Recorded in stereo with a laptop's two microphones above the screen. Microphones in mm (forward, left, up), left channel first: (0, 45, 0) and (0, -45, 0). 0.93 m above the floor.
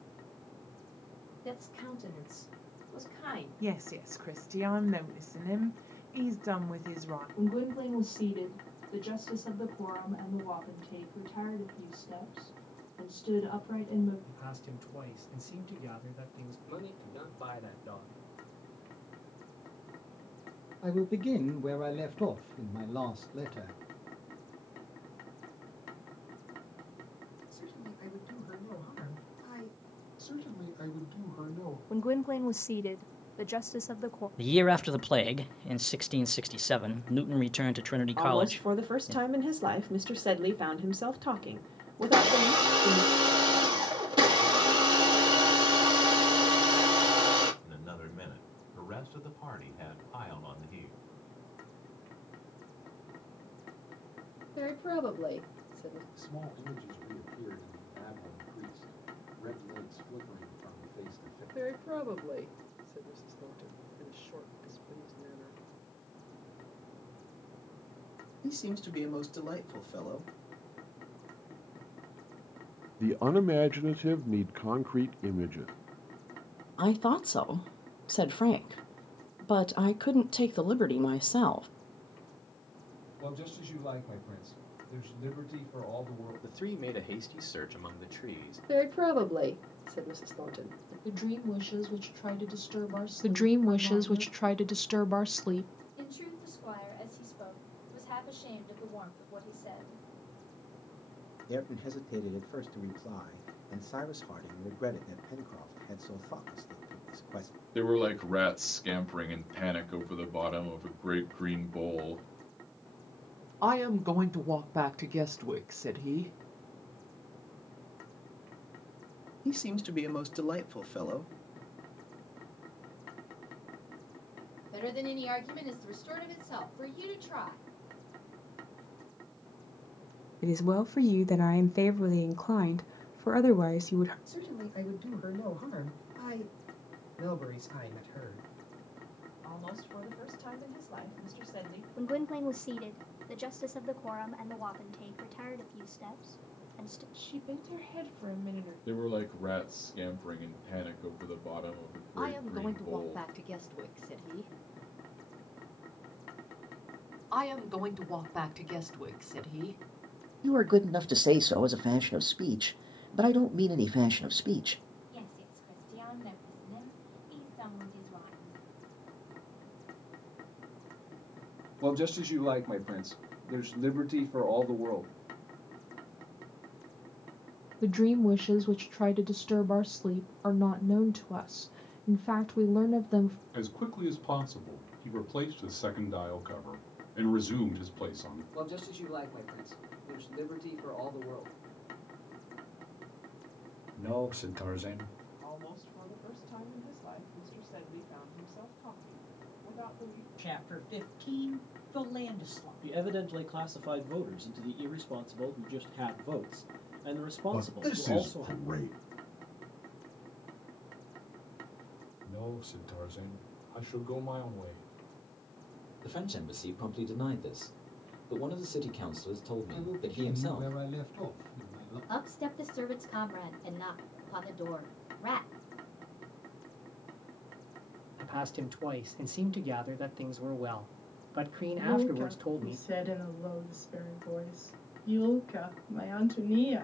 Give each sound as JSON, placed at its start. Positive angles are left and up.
{"t": 1.4, "sound": "a woman speaking", "side_deg": 40, "distance_m": 2.0}
{"t": 3.6, "sound": "a woman speaking", "side_deg": -35, "distance_m": 0.7}
{"t": 7.4, "sound": "a woman speaking", "side_deg": 80, "distance_m": 3.0}
{"t": 14.2, "sound": "a man speaking", "side_deg": 35, "distance_m": 5.0}
{"t": 16.7, "sound": "a man speaking", "side_deg": 70, "distance_m": 2.5}
{"t": 20.8, "sound": "a man speaking", "side_deg": 5, "distance_m": 0.8}
{"t": 27.5, "sound": "a man speaking", "side_deg": 70, "distance_m": 5.0}
{"t": 30.2, "sound": "a man speaking", "side_deg": 55, "distance_m": 4.0}
{"t": 31.9, "sound": "a woman speaking", "side_deg": 30, "distance_m": 0.5}
{"t": 34.4, "sound": "a man speaking", "side_deg": 5, "distance_m": 0.5}
{"t": 38.2, "sound": "a woman speaking", "side_deg": -60, "distance_m": 1.4}
{"t": 42.0, "sound": "a blender", "side_deg": -60, "distance_m": 1.6}
{"t": 47.6, "sound": "a man speaking", "side_deg": 25, "distance_m": 3.0}
{"t": 54.6, "sound": "a woman speaking", "side_deg": 65, "distance_m": 2.0}
{"t": 56.1, "sound": "a man speaking", "side_deg": 45, "distance_m": 2.5}
{"t": 61.5, "sound": "a woman speaking", "side_deg": -25, "distance_m": 1.7}
{"t": 68.4, "sound": "a man speaking", "side_deg": 45, "distance_m": 4.5}
{"t": 73.0, "sound": "a man speaking", "side_deg": -25, "distance_m": 0.5}
{"t": 76.8, "sound": "a woman speaking", "side_deg": 65, "distance_m": 0.8}
{"t": 83.2, "sound": "a man speaking", "side_deg": 65, "distance_m": 3.5}
{"t": 86.4, "sound": "a man speaking", "side_deg": 45, "distance_m": 1.5}
{"t": 88.7, "sound": "a woman speaking", "side_deg": -55, "distance_m": 1.4}
{"t": 91.0, "sound": "a woman speaking", "side_deg": 50, "distance_m": 3.5}
{"t": 93.2, "sound": "a woman speaking", "side_deg": 5, "distance_m": 1.0}
{"t": 96.0, "sound": "a woman speaking", "side_deg": 45, "distance_m": 4.0}
{"t": 101.5, "sound": "a man speaking", "side_deg": 45, "distance_m": 1.0}
{"t": 107.8, "sound": "a man speaking", "side_deg": -5, "distance_m": 1.4}
{"t": 113.6, "sound": "a woman speaking", "side_deg": -35, "distance_m": 0.9}
{"t": 119.5, "sound": "a man speaking", "side_deg": 10, "distance_m": 1.2}
{"t": 124.7, "sound": "a woman speaking", "side_deg": 50, "distance_m": 4.5}
{"t": 130.4, "sound": "a woman speaking", "side_deg": 40, "distance_m": 0.8}
{"t": 134.3, "sound": "a man speaking", "side_deg": 70, "distance_m": 4.0}
{"t": 139.4, "sound": "a woman speaking", "side_deg": 50, "distance_m": 3.5}
{"t": 142.0, "sound": "a woman speaking", "side_deg": 10, "distance_m": 1.2}
{"t": 147.1, "sound": "a woman speaking", "side_deg": -65, "distance_m": 2.0}
{"t": 148.9, "sound": "a man speaking", "side_deg": 55, "distance_m": 1.1}
{"t": 152.2, "sound": "a woman speaking", "side_deg": 10, "distance_m": 1.0}
{"t": 157.3, "sound": "a woman speaking", "side_deg": -5, "distance_m": 2.0}
{"t": 160.4, "sound": "a man speaking", "side_deg": -60, "distance_m": 0.7}
{"t": 165.1, "sound": "a woman speaking", "side_deg": 60, "distance_m": 5.0}
{"t": 171.8, "sound": "a man speaking", "side_deg": -50, "distance_m": 1.4}
{"t": 177.8, "sound": "a woman speaking", "side_deg": 5, "distance_m": 0.6}
{"t": 183.5, "sound": "a man speaking", "side_deg": 50, "distance_m": 1.9}
{"t": 188.5, "sound": "a man speaking", "side_deg": 60, "distance_m": 4.0}
{"t": 194.0, "sound": "a man speaking", "side_deg": -30, "distance_m": 1.6}
{"t": 195.4, "sound": "a woman speaking", "side_deg": 50, "distance_m": 4.5}
{"t": 200.4, "sound": "a man speaking", "side_deg": 45, "distance_m": 4.0}
{"t": 202.8, "sound": "a man speaking", "side_deg": -60, "distance_m": 1.2}
{"t": 207.5, "sound": "a man speaking", "side_deg": 70, "distance_m": 4.0}
{"t": 212.2, "sound": "a man speaking", "side_deg": 60, "distance_m": 3.0}
{"t": 216.0, "sound": "a man speaking", "side_deg": 70, "distance_m": 3.0}
{"t": 219.7, "sound": "a man speaking", "side_deg": 40, "distance_m": 5.0}
{"t": 222.1, "sound": "a woman speaking", "side_deg": 65, "distance_m": 2.5}
{"t": 228.2, "sound": "a man speaking", "side_deg": -60, "distance_m": 1.1}
{"t": 231.8, "sound": "a woman speaking", "side_deg": 30, "distance_m": 4.0}